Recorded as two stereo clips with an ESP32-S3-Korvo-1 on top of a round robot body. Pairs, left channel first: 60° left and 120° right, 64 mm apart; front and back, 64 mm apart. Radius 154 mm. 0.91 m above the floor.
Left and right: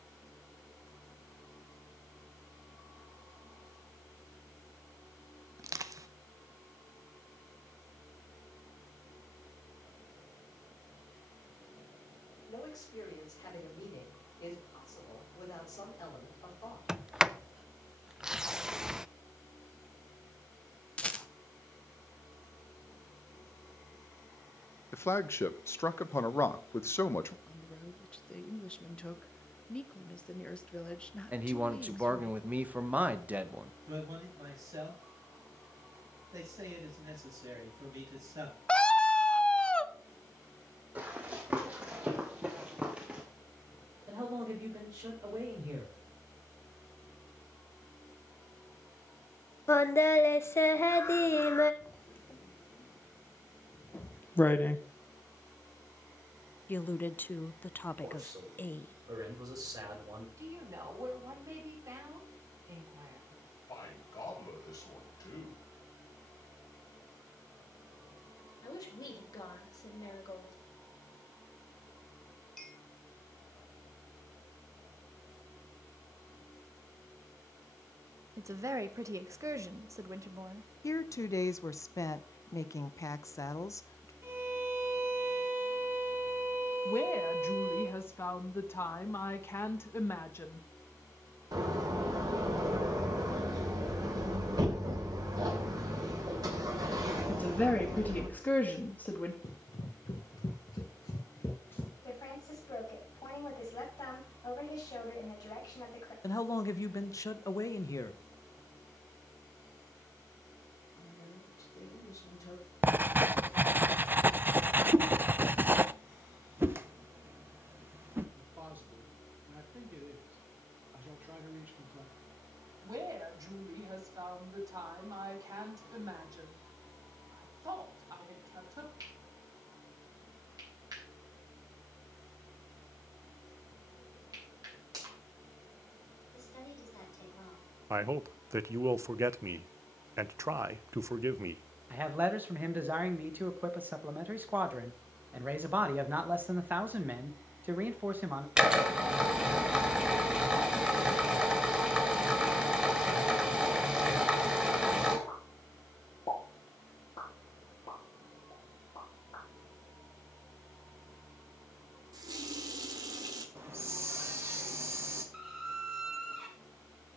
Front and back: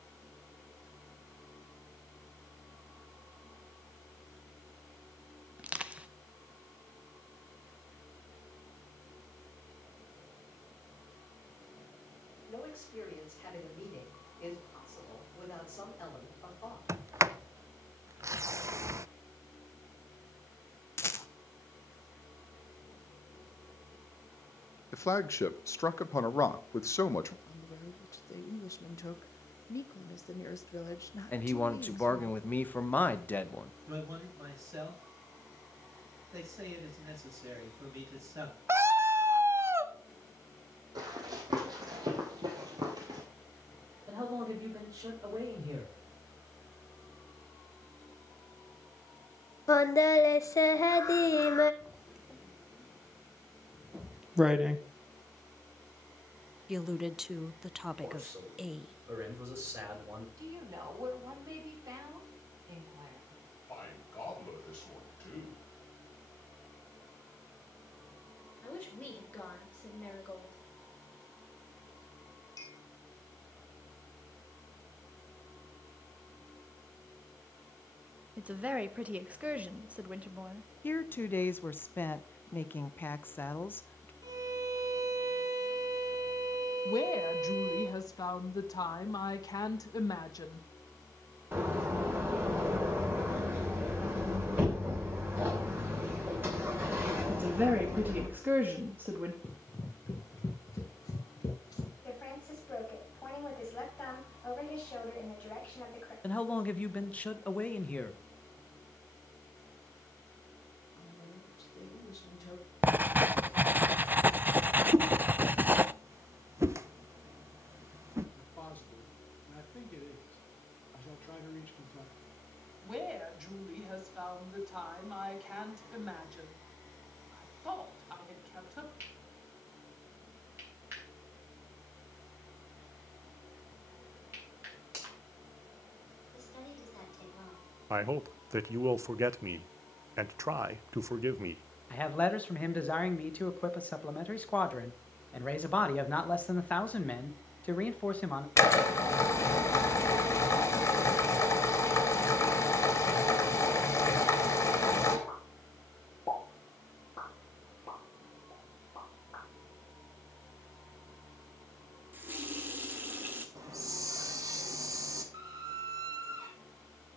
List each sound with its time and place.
5.6 s crushing: 115° right, 0.8 m
12.5 s a man speaking: 55° left, 6 m
16.9 s a sliding door: 160° left, 0.5 m
21.0 s a rattle: straight ahead, 1.1 m
24.9 s a man speaking: 25° left, 0.9 m
27.5 s a woman speaking: 10° right, 1.1 m
31.3 s a man speaking: 60° right, 1.1 m
33.9 s a man speaking: 140° right, 5.5 m
38.7 s a scream: 135° left, 0.9 m
41.0 s running footsteps: straight behind, 3 m; by 43.2 s 165° left, 1.5 m
44.1 s a man speaking: 145° right, 4 m
49.7 s singing: 20° left, 0.9 m
51.8 s writing: 105° left, 1.2 m
56.7 s a woman speaking: 100° left, 0.6 m
58.0 s a man speaking: 130° right, 4.5 m
60.4 s a woman speaking: 155° right, 5.5 m
63.5 s a man speaking: 50° left, 6.5 m
68.6 s a woman speaking: 60° left, 4 m
72.6 s a clink: 25° right, 2 m
78.4 s a woman speaking: 115° right, 1.2 m
80.8 s a woman speaking: 50° left, 0.7 m
84.2 s a violin: 175° right, 2.0 m
86.8 s a woman speaking: 10° left, 1.0 m
91.5 s a door slam: 125° right, 3 m
97.3 s a woman speaking: 120° left, 2 m
99.4 s running footsteps: 70° left, 1.8 m; by 101.9 s 10° right, 1.1 m
102.0 s a woman speaking: 65° left, 5.5 m
106.2 s a man speaking: 65° left, 1.1 m
111.0 s a woman speaking: 30° left, 7 m
112.8 s writing: 150° right, 0.5 m
114.9 s a whoosh: 160° right, 1.0 m
118.4 s a man speaking: 65° right, 2 m
122.8 s a woman speaking: 105° right, 3.5 m
129.0 s cutlery clinking: 135° right, 4 m
134.9 s a finger snap: 135° right, 5.5 m
136.3 s a woman speaking: 30° left, 7 m
137.9 s a man speaking: 150° right, 0.6 m
141.9 s a man speaking: 65° right, 1.5 m
148.6 s a drill: 45° right, 2 m
155.3 s a pop: 55° left, 3.5 m
162.1 s a running tap: 120° right, 1.2 m
163.6 s a hiss: 165° right, 2 m
165.3 s a squeak: 160° left, 2 m